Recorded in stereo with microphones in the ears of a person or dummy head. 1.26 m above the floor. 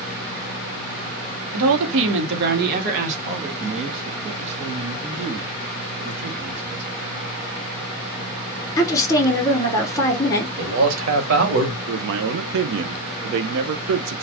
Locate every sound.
1.5 s a woman speaking: 80° right, 0.9 m; by 3.2 s 35° right (ahead or behind), 1.2 m
3.3 s a man speaking: 30° right (ahead or behind), 1.4 m
8.8 s a woman speaking: 25° left (ahead or behind), 1.0 m
10.6 s a man speaking: 75° right (ahead or behind), 1.1 m
11.9 s a man speaking: 70° right (ahead or behind), 0.6 m